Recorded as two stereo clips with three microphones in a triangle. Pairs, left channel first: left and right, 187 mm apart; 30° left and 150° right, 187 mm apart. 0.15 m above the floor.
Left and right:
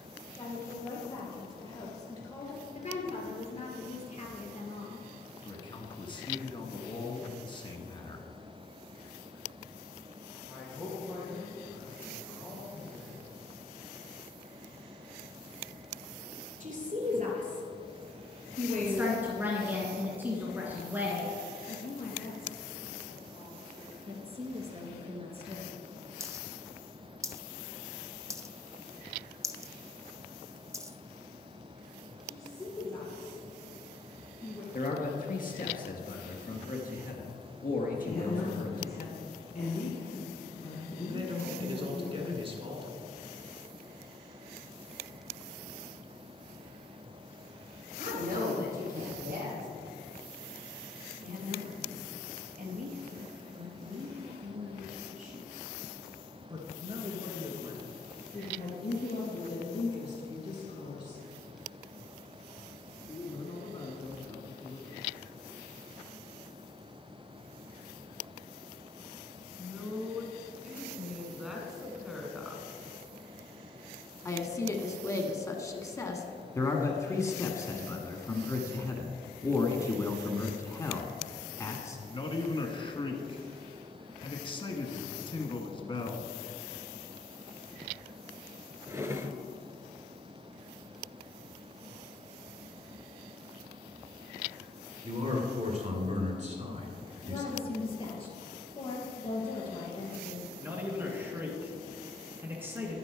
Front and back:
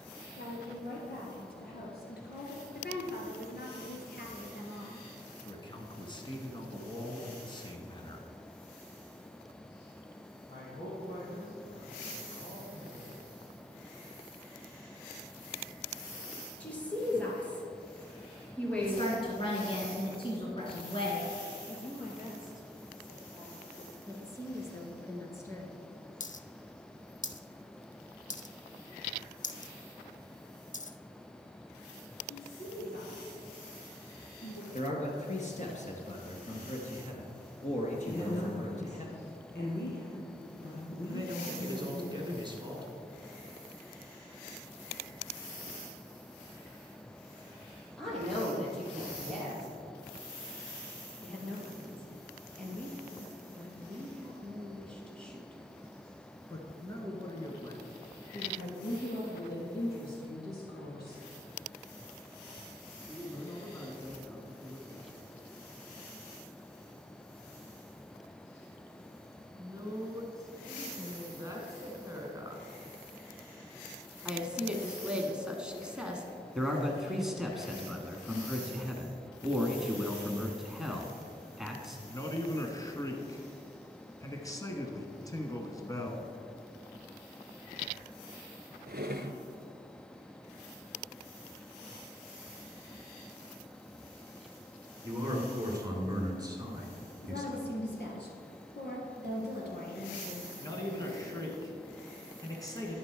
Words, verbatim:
Sally was right back into the house and called her. The grandfather was not the least candid and all. Her account was seated on the wall in the same manner. I hope my she sees us. He started to run again in its usual aggressive way. I do my best. But it seemed as though he could not stir. There are but three steps, says Butler, from earth to heaven, or, if you will, from earth to heaven. Indeed. I don't think it is altogether his fault. I know that you can't guess. Yeah, no. And we have we have no relationship. But now what do you do? We have interrupted an interesting discourse. I have seen it displayed with such success. There are but three steps, said Butler, from earth to heaven, or, if you will, from earth to hell. Acts. Not even a shriek. And excitedly tingled his bell. You are, of course, on Bernard's side. Not as soon as fetched, or though dilatory. Not even a shriek. And excited.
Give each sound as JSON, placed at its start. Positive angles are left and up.
{"t": 0.3, "sound": "a woman speaking", "azimuth_deg": 20, "distance_m": 3.5}
{"t": 2.8, "sound": "a woman speaking", "azimuth_deg": 45, "distance_m": 2.5}
{"t": 5.5, "sound": "a man speaking", "azimuth_deg": 60, "distance_m": 1.4}
{"t": 10.5, "sound": "a man speaking", "azimuth_deg": 0, "distance_m": 3.5}
{"t": 16.6, "sound": "a woman speaking", "azimuth_deg": -50, "distance_m": 2.5}
{"t": 18.8, "sound": "a woman speaking", "azimuth_deg": -15, "distance_m": 1.8}
{"t": 21.7, "sound": "a woman speaking", "azimuth_deg": 65, "distance_m": 2.5}
{"t": 24.1, "sound": "a woman speaking", "azimuth_deg": -40, "distance_m": 1.9}
{"t": 26.2, "sound": "a dropped coin", "azimuth_deg": -20, "distance_m": 0.6}
{"t": 32.2, "sound": "a woman speaking", "azimuth_deg": 20, "distance_m": 2.0}
{"t": 34.7, "sound": "a man speaking", "azimuth_deg": 65, "distance_m": 2.0}
{"t": 38.0, "sound": "a woman speaking", "azimuth_deg": 40, "distance_m": 3.5}
{"t": 41.1, "sound": "a man speaking", "azimuth_deg": -110, "distance_m": 1.5}
{"t": 48.0, "sound": "a woman speaking", "azimuth_deg": -60, "distance_m": 4.0}
{"t": 51.2, "sound": "a woman speaking", "azimuth_deg": -55, "distance_m": 3.0}
{"t": 56.5, "sound": "a man speaking", "azimuth_deg": -35, "distance_m": 1.9}
{"t": 58.3, "sound": "a woman speaking", "azimuth_deg": 50, "distance_m": 4.0}
{"t": 63.1, "sound": "a man speaking", "azimuth_deg": 90, "distance_m": 1.5}
{"t": 69.6, "sound": "a woman speaking", "azimuth_deg": -170, "distance_m": 1.6}
{"t": 74.2, "sound": "a woman speaking", "azimuth_deg": 135, "distance_m": 1.0}
{"t": 76.5, "sound": "a man speaking", "azimuth_deg": 125, "distance_m": 1.0}
{"t": 82.1, "sound": "a man speaking", "azimuth_deg": 75, "distance_m": 1.1}
{"t": 88.9, "sound": "a drawer", "azimuth_deg": -165, "distance_m": 0.8}
{"t": 95.0, "sound": "a man speaking", "azimuth_deg": -90, "distance_m": 2.0}
{"t": 97.2, "sound": "a woman speaking", "azimuth_deg": 35, "distance_m": 3.5}
{"t": 100.6, "sound": "a man speaking", "azimuth_deg": -25, "distance_m": 2.0}